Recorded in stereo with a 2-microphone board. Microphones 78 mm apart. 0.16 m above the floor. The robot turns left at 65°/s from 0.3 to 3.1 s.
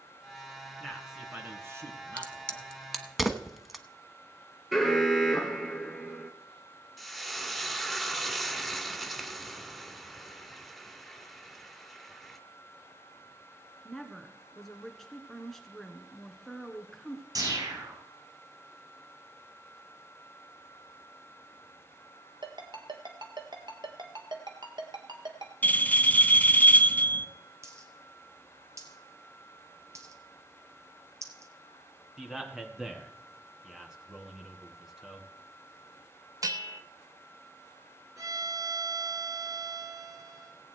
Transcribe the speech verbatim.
Now, see if I don't shoot him up. Never was a richly furnished room more thoroughly comfortable. See that head there? He asked, rolling it over with his toe.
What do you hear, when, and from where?
0.8 s a man speaking: 10° left, 2 m; by 2.7 s 110° right, 2 m
2.2 s a crack: 15° left (ahead or behind), 1.0 m; by 3.9 s centre (ahead or behind), 1.0 m
4.7 s an alarm: centre (ahead or behind), 1.8 m
7.0 s frying: centre (ahead or behind), 1.2 m
13.8 s a woman speaking: 5° left (ahead or behind), 1.7 m
17.4 s a whoosh: 60° right (ahead or behind), 4 m
22.4 s a ringtone: 70° right (ahead or behind), 1.7 m
25.6 s a bell: 20° left (ahead or behind), 1.1 m
27.6 s a dropped coin: 40° right (ahead or behind), 1.7 m
32.2 s a man speaking: 10° right (ahead or behind), 1.8 m
36.4 s a bell: 50° right (ahead or behind), 0.8 m
38.2 s a violin: 45° right (ahead or behind), 1.7 m